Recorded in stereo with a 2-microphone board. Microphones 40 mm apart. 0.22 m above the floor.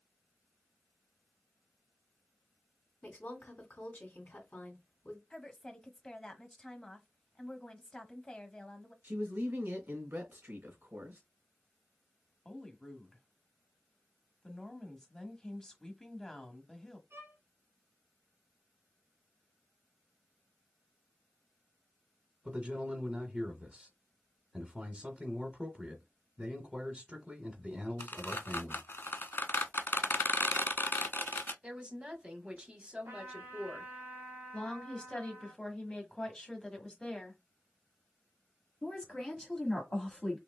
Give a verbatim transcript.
Makes one cup of cold chicken cut fine. With Herbert said he could spare that much time off, and we're going to stop in Thayerville on the way. She was leaving it in Brett Street, of course. Only rude. The Normans then came sweeping down the hill. But the gentlemen would not hear of this, and to find something more appropriate, they inquired strictly into the annals of our family. There was nothing which he so much abhorred. Long he studied before he made quite sure that it was there. Nora's grandchildren are awfully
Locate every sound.
3.0 s a woman speaking: 50° left (ahead or behind), 2.5 m
5.3 s a woman speaking: 20° left (ahead or behind), 1.0 m
9.0 s a man speaking: 55° right (ahead or behind), 3 m
12.4 s a woman speaking: 15° left (ahead or behind), 1.1 m
17.1 s a violin: 75° right (ahead or behind), 3 m
22.4 s a man speaking: 25° right (ahead or behind), 1.1 m
28.0 s a squeak: 65° left (ahead or behind), 0.6 m
31.6 s a woman speaking: 25° right (ahead or behind), 1.2 m
33.0 s a trumpet: 80° right, 2.5 m
34.5 s a woman speaking: 25° left (ahead or behind), 1.3 m
38.8 s a woman speaking: 25° left (ahead or behind), 1.4 m